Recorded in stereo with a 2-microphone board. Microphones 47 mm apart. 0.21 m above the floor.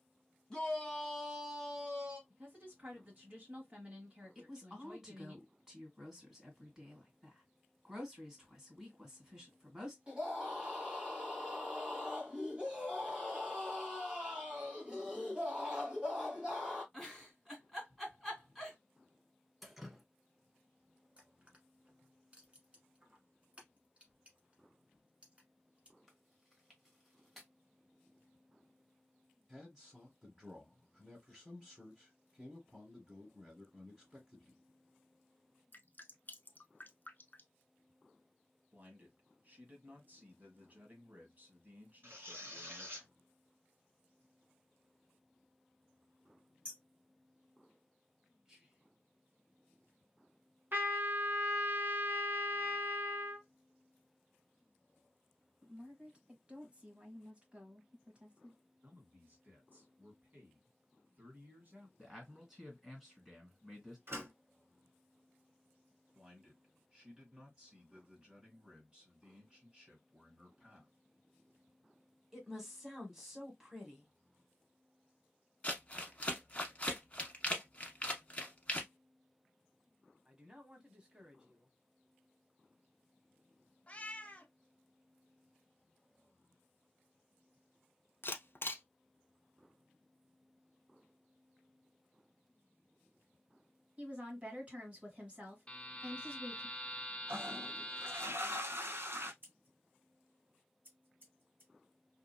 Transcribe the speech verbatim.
Go! Because it is part of the traditional feminine character. It was to enjoy odd to go it. to your grocer's every day like that. Groceries twice a week was sufficient for most. Tad sought the draw, and after some search, came upon the goat rather unexpectedly. Blinded, she did not see that the jutting ribs of the ancient ship were missing. Margaret, I don't see why he must go, he protested. Some of these debts were paid thirty years out. The Admiralty of Amsterdam made this... Blinded, she did not see that the jutting ribs of the ancient ship were in her path. It must sound so pretty. I do not want to discourage you. He was on better terms with himself and his weakness.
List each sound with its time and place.
0.5 s a shout: 15° left (ahead or behind), 1.6 m; by 2.2 s 20° right (ahead or behind), 1.2 m
2.3 s a woman speaking: 30° right (ahead or behind), 1.3 m
4.3 s a woman speaking: 15° right (ahead or behind), 2 m
10.1 s a scream: 20° right (ahead or behind), 1.7 m
16.9 s a giggle: centre (ahead or behind), 2 m
19.6 s dripping: 5° right (ahead or behind), 0.6 m
21.2 s crushing: 25° right (ahead or behind), 1.2 m
26.1 s chewing: 5° right (ahead or behind), 1.7 m
29.5 s a man speaking: 10° right (ahead or behind), 1.2 m
35.7 s dripping: 40° left (ahead or behind), 0.6 m
38.7 s a man speaking: 40° right (ahead or behind), 1.3 m
42.0 s tearing paper: 50° right (ahead or behind), 1.9 m
46.6 s hammering: 25° right (ahead or behind), 1.8 m
48.5 s whispering: 15° right (ahead or behind), 1.6 m
50.7 s a trumpet: 45° right (ahead or behind), 1.5 m
55.6 s a woman speaking: 25° right (ahead or behind), 1.2 m
58.8 s a man speaking: 40° right (ahead or behind), 2 m
62.0 s a man speaking: centre (ahead or behind), 2 m
64.1 s a door slam: 60° right (ahead or behind), 1.8 m
66.1 s a man speaking: 15° right (ahead or behind), 1.5 m
72.3 s a woman speaking: 10° right (ahead or behind), 1.4 m
75.6 s crumpling: 30° left (ahead or behind), 0.8 m
80.2 s a man speaking: 15° right (ahead or behind), 1.1 m
83.9 s a cat meowing: 30° left (ahead or behind), 0.6 m
88.2 s a camera shutter: 55° left (ahead or behind), 0.6 m
94.0 s a woman speaking: 30° right (ahead or behind), 1.8 m
95.7 s a buzzer: 25° left (ahead or behind), 0.6 m
97.3 s a toilet flushing: 65° right (ahead or behind), 0.7 m
99.4 s scissors: 40° right (ahead or behind), 2 m